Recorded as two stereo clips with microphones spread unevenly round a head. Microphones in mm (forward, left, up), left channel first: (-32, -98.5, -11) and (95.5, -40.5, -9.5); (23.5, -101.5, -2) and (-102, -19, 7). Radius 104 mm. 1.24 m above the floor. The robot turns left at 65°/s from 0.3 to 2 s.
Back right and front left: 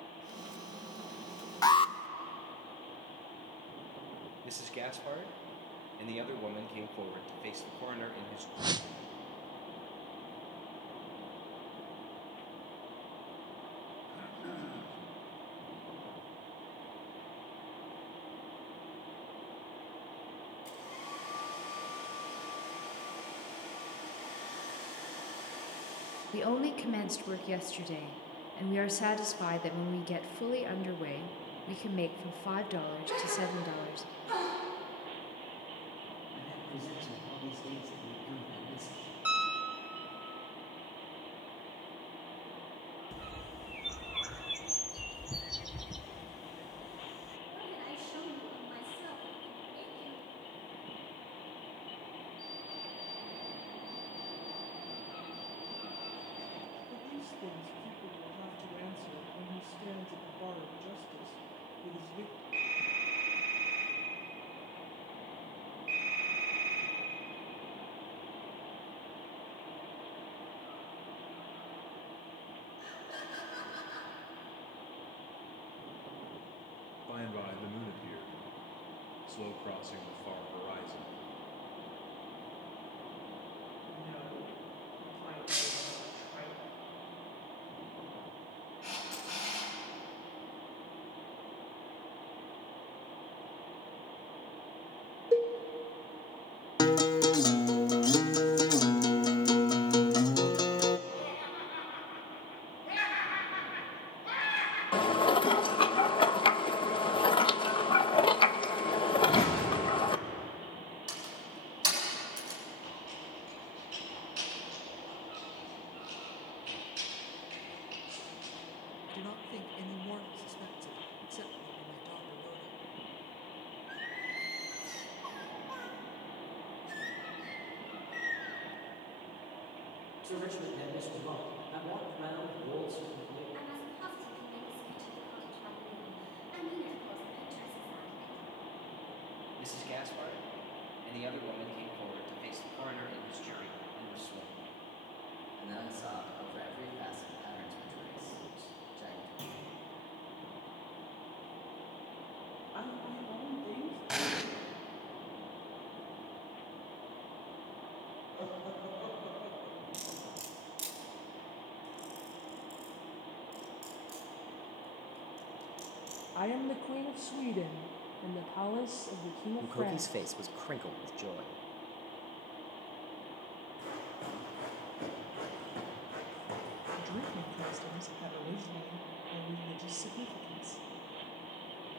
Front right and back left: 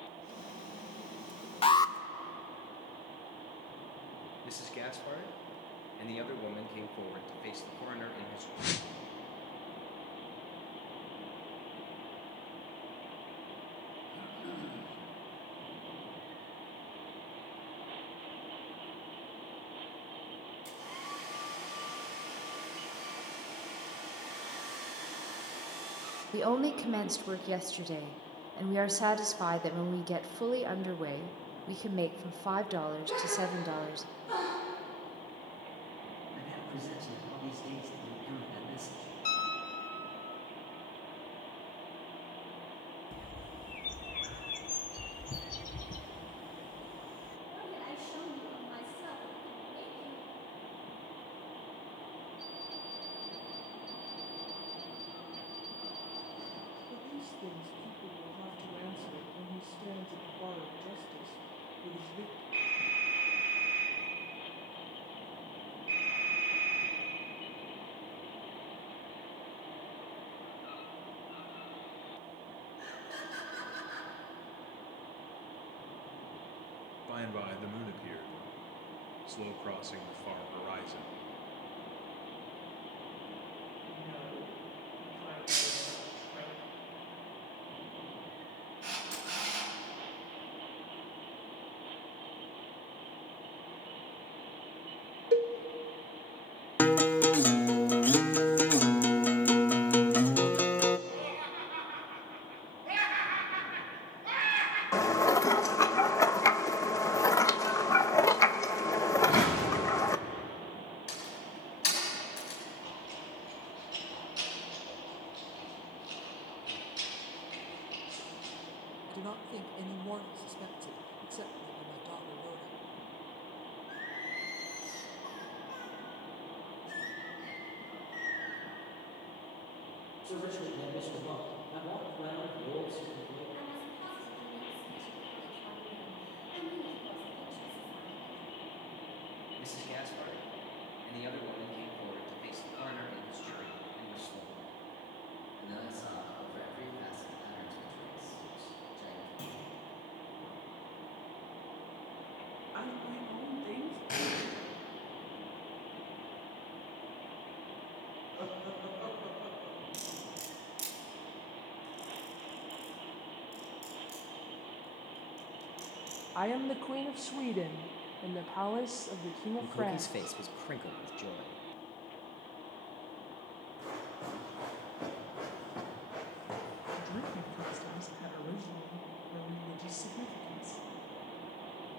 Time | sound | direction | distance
1.6 | an alarm | 90° right | 0.7 m
4.4 | a man speaking | 10° right | 1.3 m
8.6 | a whoosh | 40° right | 0.6 m
14.1 | throat clearing | 85° right | 3 m
20.6 | a hair dryer | 130° left | 7 m
26.3 | a woman speaking | 150° right | 1.0 m
33.1 | a gasp | 45° left | 6 m
36.3 | a man speaking | 140° left | 2.5 m
39.2 | a piano | 50° right | 4 m
43.1 | a bird | 60° right | 0.9 m
47.5 | a woman speaking | 75° left | 3.5 m
52.4 | an alarm clock | 70° left | 7 m
56.9 | a woman speaking | 80° left | 1.2 m
62.5 | a phone ringing | 75° left | 7.5 m
72.8 | laughter | 100° left | 5 m
77.1 | a man speaking | 150° left | 1.4 m
83.9 | a woman speaking | 55° left | 8 m
85.5 | breaking glass | 105° left | 1.4 m
88.8 | a camera shutter | 115° left | 7.5 m
95.3 | a cowbell | 105° left | 1.0 m
96.8 | a guitar | 105° right | 0.6 m
101.1 | laughter | 175° left | 1.5 m
104.9 | dishes clattering | 105° right | 0.7 m
109.2 | a whoosh | 130° left | 6 m
111.1 | a door slam | 30° right | 8 m
112.8 | chewing | 75° left | 6.5 m
119.1 | a woman speaking | 155° right | 1.6 m
123.9 | singing | 55° right | 4.5 m
130.2 | a man speaking | 30° left | 4 m
133.5 | a woman speaking | 25° left | 5 m
139.6 | a man speaking | 5° right | 3 m
145.6 | a man speaking | 25° right | 7 m
149.4 | a clunk | 15° right | 7 m
152.7 | a woman speaking | 135° left | 2.5 m
154.1 | an explosion | 60° right | 4.5 m
158.3 | laughter | 105° left | 9 m
159.9 | cutlery clinking | 85° left | 1.1 m
166.3 | a woman speaking | 120° right | 0.8 m
169.6 | a man speaking | 45° right | 0.9 m
173.8 | running footsteps | 70° left | 5.5 m
177.0 | a woman speaking | 10° right | 1.6 m